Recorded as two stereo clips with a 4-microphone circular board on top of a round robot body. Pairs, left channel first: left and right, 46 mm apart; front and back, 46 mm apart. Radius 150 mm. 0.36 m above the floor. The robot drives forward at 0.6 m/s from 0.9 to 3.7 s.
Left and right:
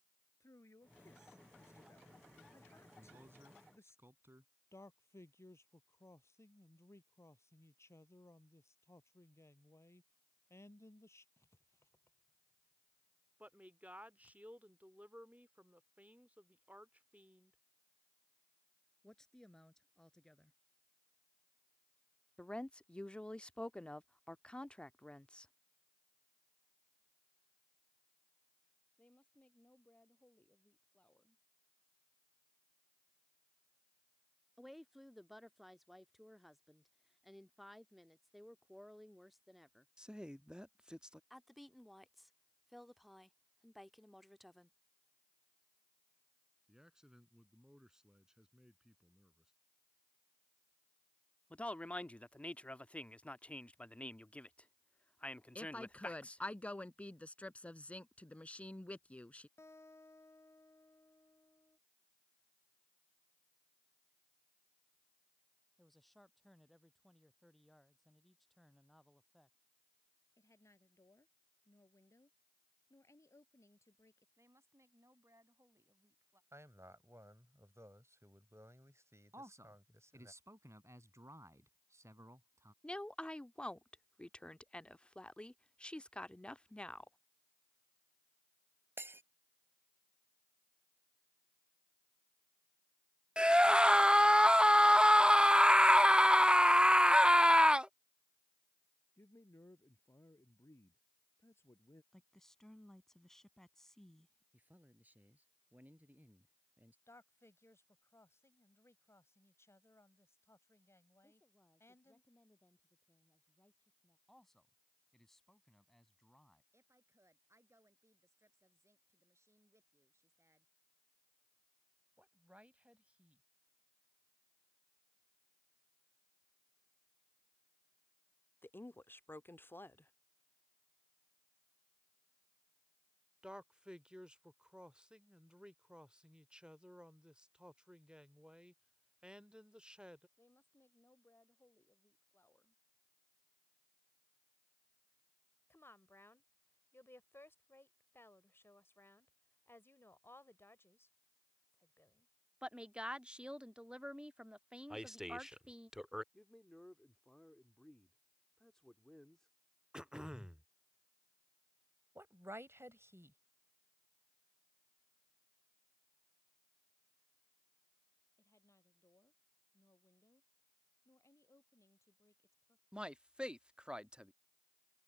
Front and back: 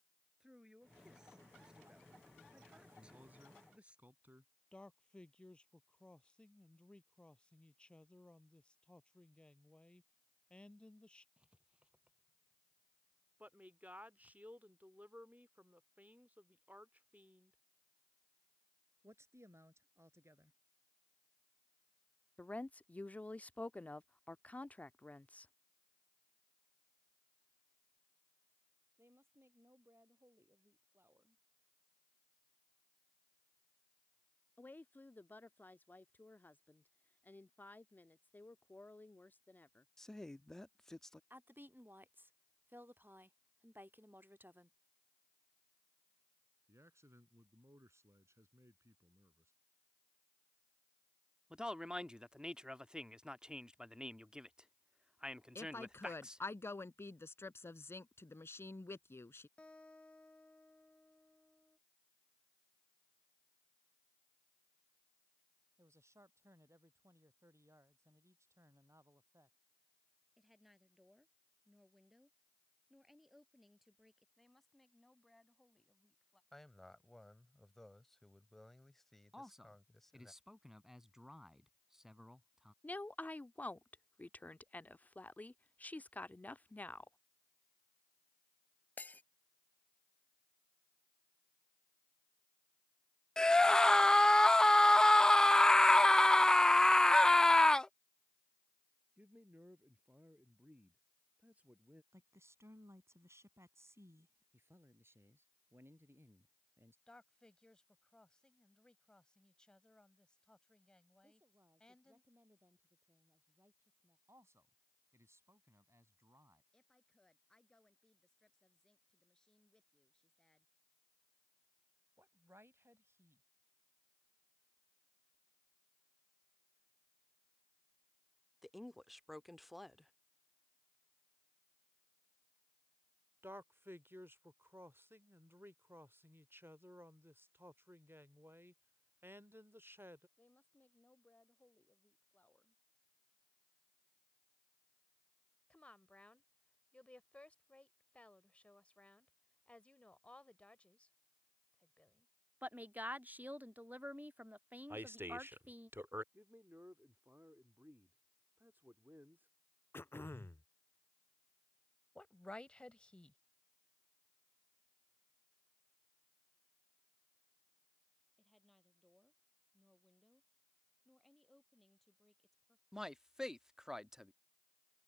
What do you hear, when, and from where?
0.4 s a man speaking: 110° left; by 4.0 s 115° left
3.0 s a man speaking: 125° right
4.7 s a man speaking: 70° left
11.4 s writing: 115° left
13.4 s a woman speaking: 135° right
19.0 s a man speaking: 170° left
22.4 s a woman speaking: 35° left
29.0 s a woman speaking: 155° left
34.6 s a woman speaking: 5° right
40.0 s a man speaking: 55° right
41.3 s a woman speaking: straight behind
46.7 s a man speaking: 165° right
51.5 s a man speaking: 125° left
55.5 s a woman speaking: 30° left
59.6 s a guitar: 65° left
65.8 s a man speaking: straight behind
70.4 s a woman speaking: 95° left
74.4 s a woman speaking: 85° right
76.5 s a man speaking: 80° right
79.3 s a man speaking: 95° right
82.8 s a woman speaking: 35° left
89.0 s breaking glass: 50° right
93.4 s a scream: 50° right
99.2 s a man speaking: 125° left
102.1 s a woman speaking: 170° left
104.5 s a man speaking: 145° right
107.1 s a man speaking: 75° left
111.2 s a woman speaking: 145° left
114.3 s a man speaking: 175° left
116.7 s a woman speaking: 75° right
122.2 s a woman speaking: 150° right
128.6 s a woman speaking: 95° left
133.4 s a man speaking: 160° right
140.4 s a woman speaking: 55° left
145.7 s a woman speaking: 65° left
152.6 s a woman speaking: 150° right
154.9 s a man speaking: 170° right
156.3 s a man speaking: 165° left
159.9 s throat clearing: 20° right
162.2 s a woman speaking: 65° right
168.4 s a woman speaking: 90° left
172.9 s a man speaking: 115° right